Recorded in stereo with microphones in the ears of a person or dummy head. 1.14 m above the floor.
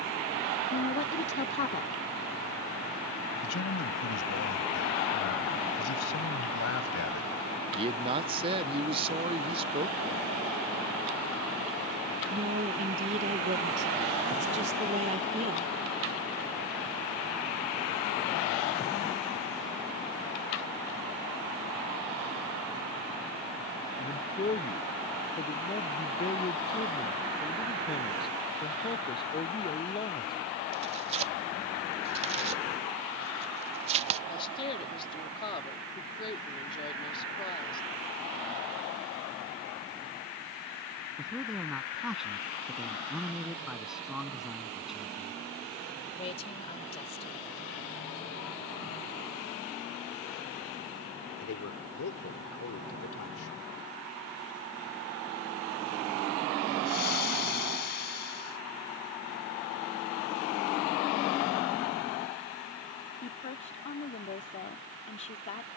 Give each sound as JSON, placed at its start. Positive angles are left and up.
{"t": 0.7, "sound": "a woman speaking", "side_deg": 40}
{"t": 3.4, "sound": "a man speaking", "side_deg": 80}
{"t": 7.8, "sound": "a man speaking", "side_deg": -25}
{"t": 12.3, "sound": "a woman speaking", "side_deg": -40}
{"t": 24.0, "sound": "a man speaking", "side_deg": 25}
{"t": 30.7, "sound": "tearing paper", "side_deg": -35}
{"t": 34.3, "sound": "a woman speaking", "side_deg": 30}
{"t": 41.2, "sound": "a man speaking", "side_deg": -5}
{"t": 46.1, "sound": "a woman speaking", "side_deg": 35}
{"t": 51.4, "sound": "a man speaking", "side_deg": 85}
{"t": 56.9, "sound": "frying", "side_deg": 60}
{"t": 63.2, "sound": "a woman speaking", "side_deg": 35}